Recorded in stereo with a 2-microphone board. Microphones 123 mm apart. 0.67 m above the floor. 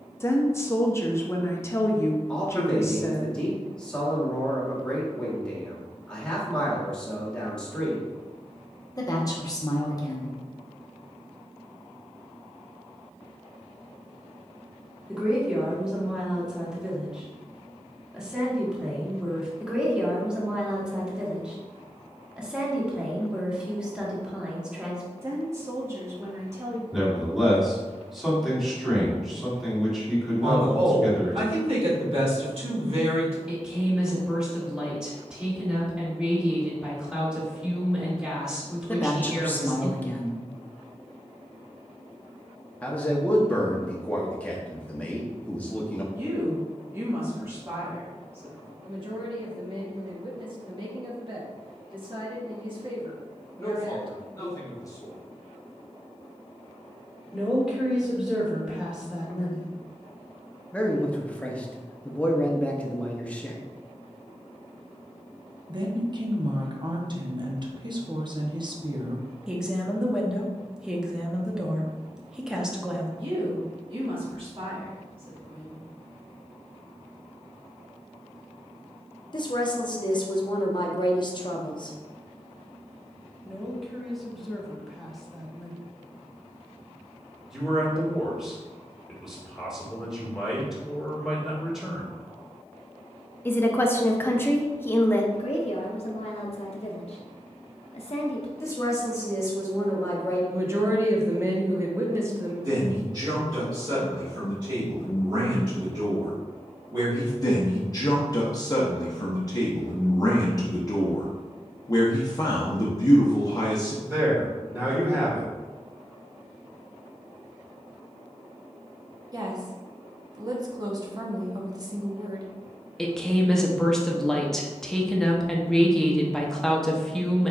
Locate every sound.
0.2 s a woman speaking: 20° left (ahead or behind), 0.6 m
2.3 s a man speaking: 5° left (ahead or behind), 1.6 m
9.0 s a woman speaking: 30° left (ahead or behind), 0.9 m
15.1 s a woman speaking: 5° right (ahead or behind), 1.3 m
19.6 s a woman speaking: 10° right (ahead or behind), 1.3 m
25.2 s a woman speaking: 20° right (ahead or behind), 1.1 m
26.9 s a man speaking: 5° right (ahead or behind), 1.8 m
30.4 s a man speaking: 55° right (ahead or behind), 2 m
33.5 s a woman speaking: 5° right (ahead or behind), 2 m
38.9 s a woman speaking: 15° left (ahead or behind), 0.7 m
42.8 s a man speaking: 10° left (ahead or behind), 0.8 m
46.1 s a woman speaking: 20° right (ahead or behind), 1.1 m
48.8 s a woman speaking: 40° right (ahead or behind), 1.3 m
53.6 s a man speaking: 30° left (ahead or behind), 1.1 m
57.3 s a woman speaking: 5° right (ahead or behind), 1.9 m
60.7 s a man speaking: 10° left (ahead or behind), 0.6 m
65.7 s a woman speaking: 40° right (ahead or behind), 0.8 m
69.5 s a woman speaking: 5° right (ahead or behind), 0.8 m
73.2 s a woman speaking: 45° right (ahead or behind), 1.5 m
79.3 s a woman speaking: 40° left (ahead or behind), 0.8 m
83.5 s a woman speaking: centre (ahead or behind), 1.1 m
87.5 s a man speaking: 5° right (ahead or behind), 1.8 m
93.5 s a woman speaking: 20° left (ahead or behind), 0.6 m
95.3 s a woman speaking: 55° left (ahead or behind), 0.7 m
98.6 s a woman speaking: 25° left (ahead or behind), 1.4 m
100.5 s a woman speaking: 20° right (ahead or behind), 0.7 m
102.6 s a man speaking: 40° right (ahead or behind), 2.0 m
107.4 s a man speaking: 30° left (ahead or behind), 0.6 m
114.0 s a man speaking: 20° right (ahead or behind), 1.5 m
119.3 s a woman speaking: 30° right (ahead or behind), 0.8 m
123.0 s a woman speaking: 5° left (ahead or behind), 0.7 m